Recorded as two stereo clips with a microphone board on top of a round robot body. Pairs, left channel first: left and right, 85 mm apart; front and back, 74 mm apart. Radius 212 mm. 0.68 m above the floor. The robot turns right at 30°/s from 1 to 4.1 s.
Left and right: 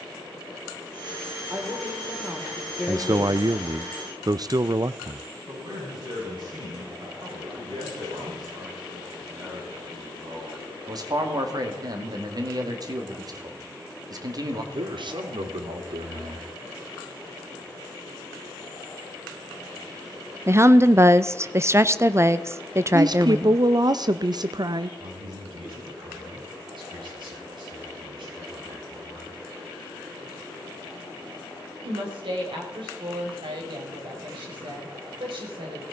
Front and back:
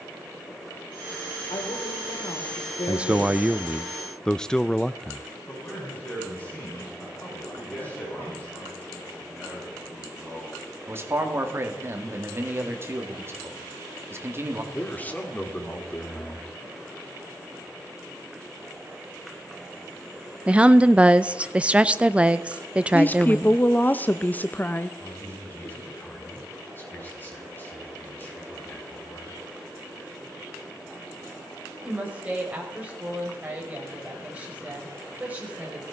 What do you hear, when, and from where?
1.5 s a woman speaking: 35° right, 2.5 m; by 3.4 s 25° left, 2.5 m
2.9 s a man speaking: 115° right, 0.6 m; by 5.3 s 80° right, 0.6 m
5.5 s a man speaking: 65° right, 9 m
7.5 s a man speaking: 85° right, 9 m
10.9 s a man speaking: 125° right, 2.5 m
14.7 s a man speaking: 70° right, 2.5 m
20.5 s a woman speaking: 115° right, 0.9 m
22.9 s a woman speaking: 65° right, 0.8 m
25.0 s a man speaking: 60° right, 6 m
31.8 s a woman speaking: 110° right, 5 m